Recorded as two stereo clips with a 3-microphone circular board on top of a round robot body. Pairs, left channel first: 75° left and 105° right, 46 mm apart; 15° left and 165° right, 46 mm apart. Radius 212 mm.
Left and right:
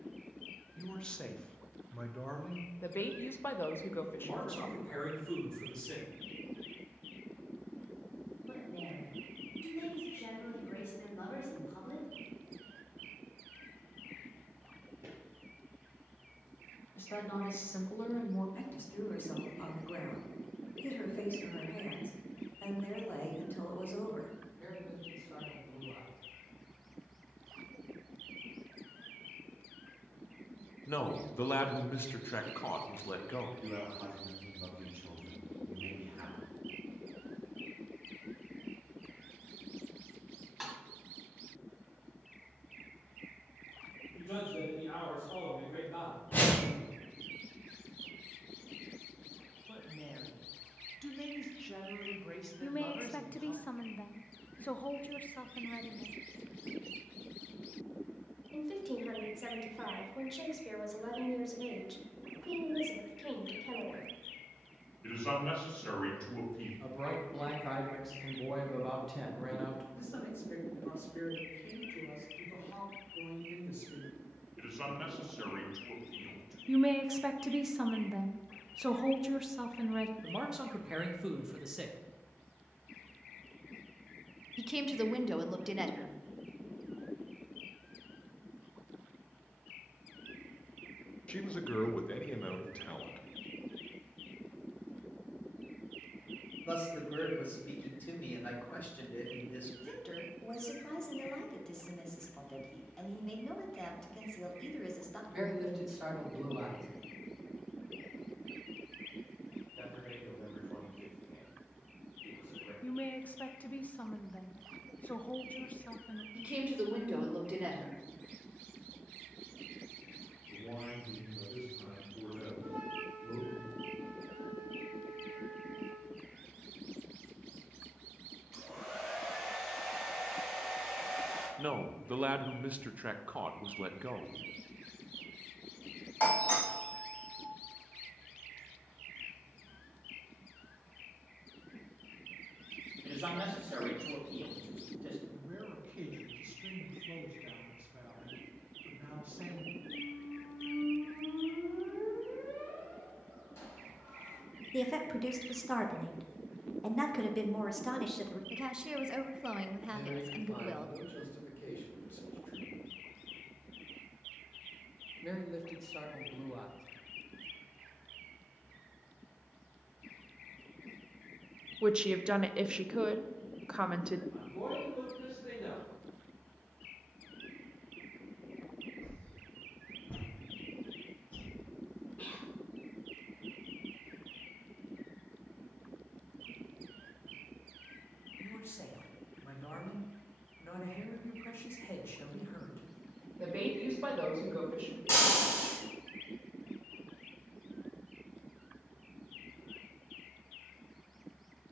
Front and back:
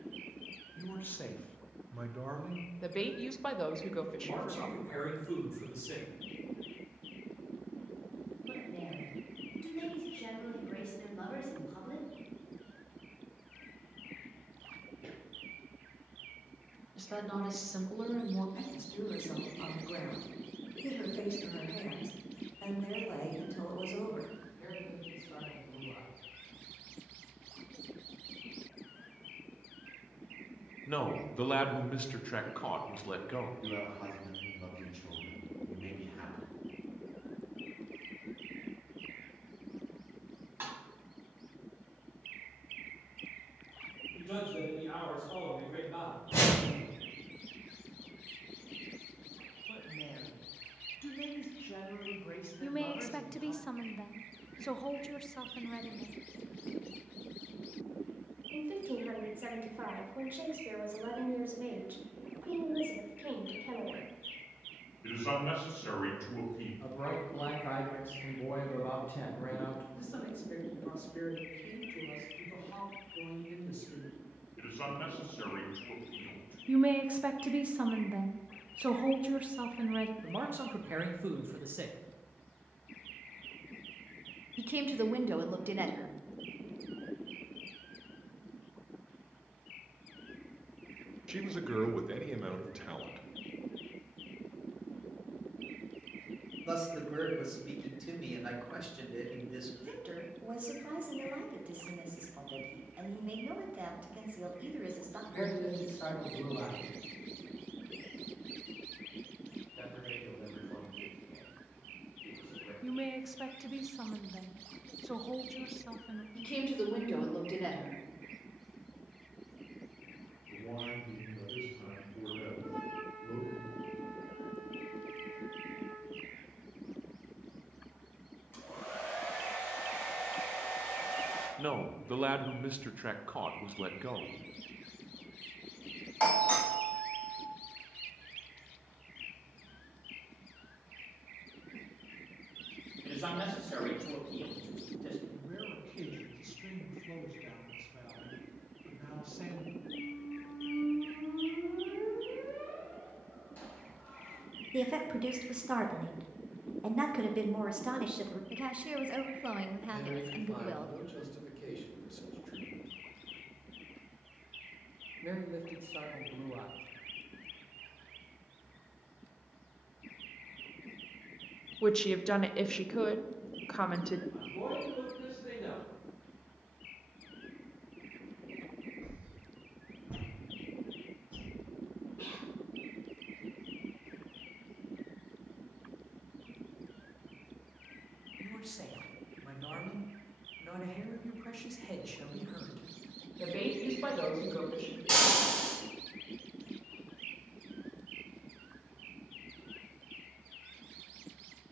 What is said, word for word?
You are safe, my darling. The bait used by those who go fishing for Watching fun. preparing food for the sick. But Mary, do ladies generally embrace their lovers in public? Is that not a simpler and more Agnes threw herself on the ground, hid her face in her hands, and there lay until it was over. Very quickly starting to blue up. No, the lad whom Mister Trek caught was let go. You have a husband who loves your children. You may be happy. We judge that in the hours following a great battle. But Mary, do ladies generally embrace their lovers in public? You may expect to be summoned then, so hold yourself in readiness. In fifteen seventy-five, when Shakespeare was eleven years of age, Queen Elizabeth came to Kenilworth. It is unnecessary to appeal. A bright, black-eyed Mexican boy of about ten ran out. This unexpected prosperity came to us through the hop-growing industry. It is unnecessary to appeal to. You may expect to be summoned then, so hold yourself in readiness. Remarks on preparing food for the sick. He came to the window and looked in at her. She was a girl with any amount of talent. Thus the bird was speaking to me, and I questioned it in this. Victor was surprised and delighted to see Missus Poppelheat, and he made no attempt to conceal either his astonishment. Very quickly startled blue-eyed. Saturday, November twenty-fifth came. It was a great. You may expect to be summoned then, so hold yourself in. He came to the window and looked in at her. The wine being by this time poured out. Lo- No, the lad whom Mister Trek caught was let go. It is unnecessary to appeal to statistics. On rare occasions, a stream flows down this valley, but now saying. The effect produced was startling, and none could have been more astonished at the. The cashier was overflowing with happiness and goodwill. No justification for such treatment. Mary lifted startled blue eyes. Would she have done it if she could? Commented. I'm going to look this thing up. You are safe, my darling. Not a hair of your precious head shall be hurt. The bait used by those who go fishing.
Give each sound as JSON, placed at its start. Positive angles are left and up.
{"t": 0.8, "sound": "a man speaking", "azimuth_deg": 10, "distance_m": 1.2}
{"t": 2.8, "sound": "a woman speaking", "azimuth_deg": 90, "distance_m": 0.7}
{"t": 4.2, "sound": "a man speaking", "azimuth_deg": 5, "distance_m": 2.5}
{"t": 8.5, "sound": "a woman speaking", "azimuth_deg": 65, "distance_m": 3.0}
{"t": 15.0, "sound": "footsteps", "azimuth_deg": -105, "distance_m": 1.1}
{"t": 17.0, "sound": "a woman speaking", "azimuth_deg": 105, "distance_m": 1.3}
{"t": 18.6, "sound": "a woman speaking", "azimuth_deg": 35, "distance_m": 1.6}
{"t": 24.6, "sound": "a man speaking", "azimuth_deg": 15, "distance_m": 2.5}
{"t": 30.9, "sound": "a man speaking", "azimuth_deg": 70, "distance_m": 0.9}
{"t": 33.6, "sound": "a man speaking", "azimuth_deg": -65, "distance_m": 1.2}
{"t": 40.6, "sound": "a snare drum", "azimuth_deg": 170, "distance_m": 1.7}
{"t": 44.1, "sound": "a man speaking", "azimuth_deg": 80, "distance_m": 1.9}
{"t": 46.3, "sound": "a whoosh", "azimuth_deg": 30, "distance_m": 1.5}
{"t": 49.7, "sound": "a woman speaking", "azimuth_deg": -10, "distance_m": 1.3}
{"t": 52.6, "sound": "a woman speaking", "azimuth_deg": 85, "distance_m": 0.6}
{"t": 58.5, "sound": "a woman speaking", "azimuth_deg": 160, "distance_m": 1.6}
{"t": 65.0, "sound": "a man speaking", "azimuth_deg": 15, "distance_m": 3.0}
{"t": 66.8, "sound": "a man speaking", "azimuth_deg": -15, "distance_m": 1.0}
{"t": 69.9, "sound": "a woman speaking", "azimuth_deg": 50, "distance_m": 3.0}
{"t": 74.6, "sound": "a man speaking", "azimuth_deg": -20, "distance_m": 1.6}
{"t": 76.7, "sound": "a woman speaking", "azimuth_deg": 180, "distance_m": 0.7}
{"t": 80.2, "sound": "a man speaking", "azimuth_deg": 180, "distance_m": 0.8}
{"t": 84.6, "sound": "a woman speaking", "azimuth_deg": 175, "distance_m": 0.8}
{"t": 91.3, "sound": "a man speaking", "azimuth_deg": 125, "distance_m": 0.9}
{"t": 96.7, "sound": "a man speaking", "azimuth_deg": 115, "distance_m": 1.7}
{"t": 99.8, "sound": "a woman speaking", "azimuth_deg": 145, "distance_m": 1.7}
{"t": 105.3, "sound": "a man speaking", "azimuth_deg": -25, "distance_m": 2.5}
{"t": 109.8, "sound": "a man speaking", "azimuth_deg": 55, "distance_m": 2.0}
{"t": 112.8, "sound": "a woman speaking", "azimuth_deg": 110, "distance_m": 0.7}
{"t": 116.3, "sound": "a woman speaking", "azimuth_deg": -45, "distance_m": 2.0}
{"t": 120.5, "sound": "a man speaking", "azimuth_deg": -5, "distance_m": 2.0}
{"t": 122.6, "sound": "a flute", "azimuth_deg": -65, "distance_m": 0.5}
{"t": 128.5, "sound": "a hair dryer", "azimuth_deg": -15, "distance_m": 1.9}
{"t": 131.6, "sound": "a man speaking", "azimuth_deg": -140, "distance_m": 0.6}
{"t": 136.2, "sound": "a doorbell", "azimuth_deg": 55, "distance_m": 2.0}
{"t": 143.0, "sound": "a man speaking", "azimuth_deg": -50, "distance_m": 1.6}
{"t": 145.3, "sound": "a man speaking", "azimuth_deg": -90, "distance_m": 1.2}
{"t": 149.8, "sound": "a squeak", "azimuth_deg": 60, "distance_m": 3.0}
{"t": 154.7, "sound": "a woman speaking", "azimuth_deg": 155, "distance_m": 0.9}
{"t": 158.5, "sound": "a woman speaking", "azimuth_deg": -155, "distance_m": 0.7}
{"t": 159.9, "sound": "a man speaking", "azimuth_deg": 100, "distance_m": 2.0}
{"t": 165.2, "sound": "a man speaking", "azimuth_deg": 160, "distance_m": 1.0}
{"t": 171.8, "sound": "a woman speaking", "azimuth_deg": -50, "distance_m": 0.6}
{"t": 174.3, "sound": "a woman speaking", "azimuth_deg": 40, "distance_m": 2.5}
{"t": 179.0, "sound": "a whoosh", "azimuth_deg": 135, "distance_m": 0.9}
{"t": 182.2, "sound": "whispering", "azimuth_deg": 25, "distance_m": 2.0}
{"t": 188.4, "sound": "a man speaking", "azimuth_deg": 100, "distance_m": 1.4}
{"t": 193.4, "sound": "a woman speaking", "azimuth_deg": -55, "distance_m": 2.5}
{"t": 195.1, "sound": "frying", "azimuth_deg": 85, "distance_m": 2.5}